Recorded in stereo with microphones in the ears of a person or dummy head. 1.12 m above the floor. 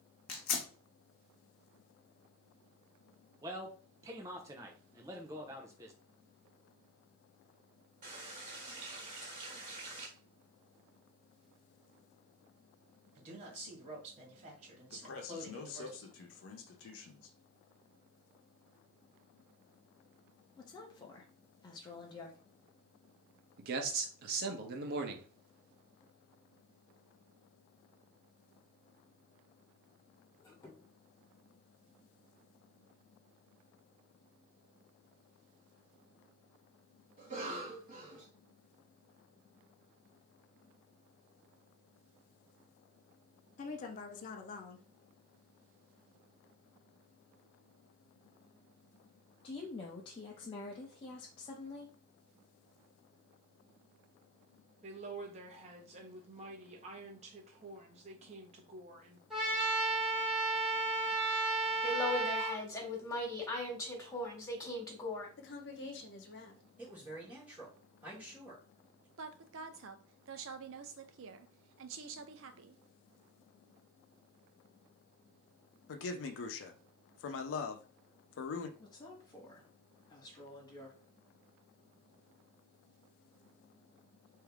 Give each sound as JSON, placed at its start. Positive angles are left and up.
{"t": 0.3, "sound": "tearing paper", "side_deg": 45, "distance_m": 1.0}
{"t": 3.4, "sound": "a man speaking", "side_deg": -15, "distance_m": 0.6}
{"t": 8.0, "sound": "a running tap", "side_deg": -40, "distance_m": 1.4}
{"t": 13.2, "sound": "a man speaking", "side_deg": -35, "distance_m": 2.0}
{"t": 14.9, "sound": "a man speaking", "side_deg": 65, "distance_m": 0.9}
{"t": 20.6, "sound": "a woman speaking", "side_deg": 25, "distance_m": 0.7}
{"t": 23.6, "sound": "a man speaking", "side_deg": -55, "distance_m": 0.9}
{"t": 30.4, "sound": "a squeak", "side_deg": 25, "distance_m": 2.0}
{"t": 37.2, "sound": "a cough", "side_deg": -40, "distance_m": 1.8}
{"t": 43.6, "sound": "a woman speaking", "side_deg": 40, "distance_m": 0.7}
{"t": 49.4, "sound": "a woman speaking", "side_deg": 35, "distance_m": 0.7}
{"t": 54.8, "sound": "a woman speaking", "side_deg": -35, "distance_m": 0.9}
{"t": 59.3, "sound": "a trumpet", "side_deg": 0, "distance_m": 1.7}
{"t": 61.8, "sound": "a woman speaking", "side_deg": 25, "distance_m": 1.9}
{"t": 65.4, "sound": "a woman speaking", "side_deg": 60, "distance_m": 1.0}
{"t": 66.8, "sound": "a man speaking", "side_deg": -5, "distance_m": 1.8}
{"t": 69.2, "sound": "a woman speaking", "side_deg": -65, "distance_m": 0.6}
{"t": 75.9, "sound": "a man speaking", "side_deg": 85, "distance_m": 0.7}
{"t": 78.8, "sound": "a woman speaking", "side_deg": 30, "distance_m": 1.8}